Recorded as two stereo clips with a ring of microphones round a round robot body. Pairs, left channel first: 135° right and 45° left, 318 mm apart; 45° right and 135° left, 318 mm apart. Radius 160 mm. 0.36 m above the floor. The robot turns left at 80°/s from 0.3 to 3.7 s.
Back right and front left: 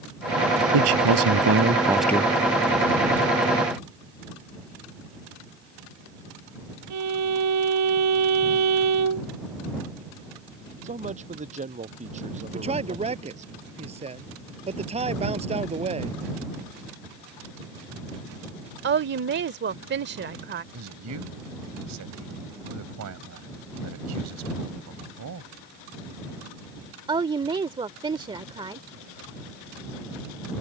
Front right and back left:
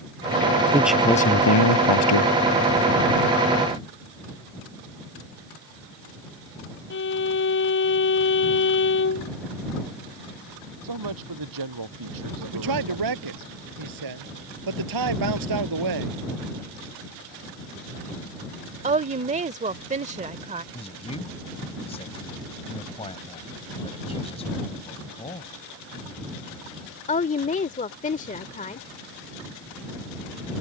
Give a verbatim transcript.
Each person gained faster. So much for the general features of the We tried to wreck it, he said, but the tide bounced out of the way. Oh, you may as well finish it, I cried. Is it you? He said, in a quiet way. Oh. Oh, you may as well finish it, I cried.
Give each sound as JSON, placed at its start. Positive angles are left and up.
{"t": 0.7, "sound": "a man speaking", "azimuth_deg": 60}
{"t": 6.9, "sound": "a violin", "azimuth_deg": 10}
{"t": 10.8, "sound": "a man speaking", "azimuth_deg": 115}
{"t": 12.5, "sound": "a man speaking", "azimuth_deg": 115}
{"t": 18.8, "sound": "a woman speaking", "azimuth_deg": 80}
{"t": 20.7, "sound": "a man speaking", "azimuth_deg": 25}
{"t": 27.1, "sound": "a woman speaking", "azimuth_deg": -10}